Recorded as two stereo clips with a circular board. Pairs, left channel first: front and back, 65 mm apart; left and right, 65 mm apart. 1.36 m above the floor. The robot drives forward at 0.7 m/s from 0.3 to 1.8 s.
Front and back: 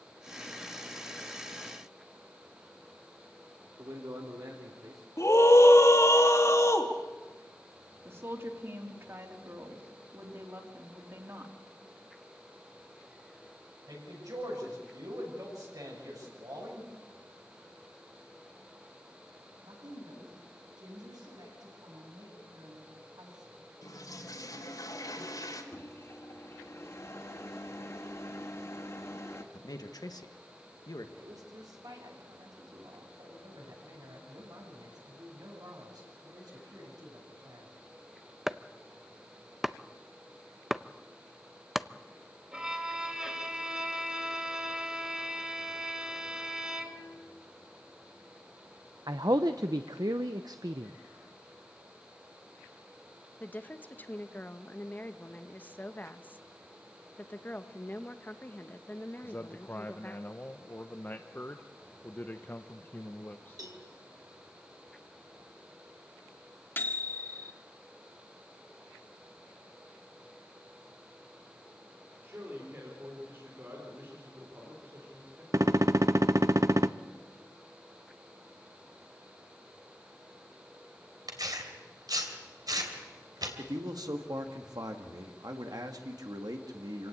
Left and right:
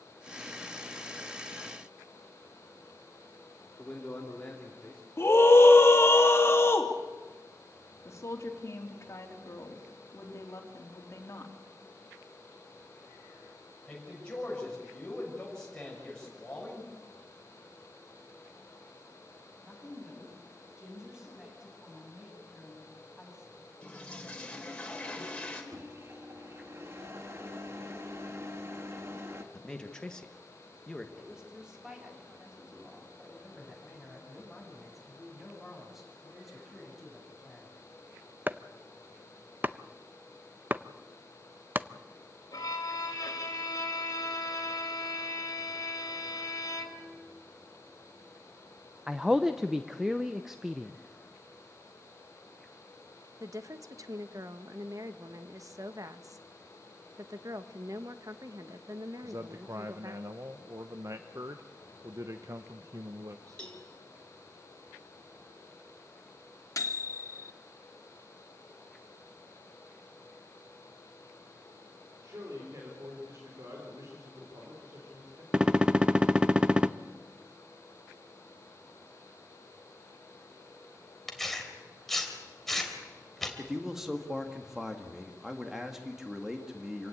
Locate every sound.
3.8 s a man speaking: 165° left, 2.5 m
5.2 s a scream: 40° left, 2.5 m
8.1 s a woman speaking: 135° left, 3.5 m
13.9 s a man speaking: 165° left, 7 m
19.6 s a woman speaking: 170° right, 7.5 m
23.8 s a toilet flushing: 15° left, 3.5 m
25.7 s a microwave: 45° right, 1.8 m
29.5 s a man speaking: 10° left, 1.3 m
31.2 s a woman speaking: 170° right, 3 m
33.2 s a man speaking: straight behind, 8 m
38.5 s chopping: 100° right, 0.5 m
42.5 s a violin: 100° left, 3 m
49.1 s a man speaking: 175° right, 0.7 m
53.4 s a woman speaking: 60° right, 1.1 m
59.2 s a man speaking: 60° right, 0.8 m
63.6 s a cowbell: 165° left, 3 m
66.8 s a microwave: 55° left, 1.2 m
72.2 s a man speaking: 125° right, 4.5 m
75.5 s a gunshot: 165° right, 0.6 m
81.3 s tearing paper: 175° left, 3 m
83.6 s a man speaking: 175° right, 1.7 m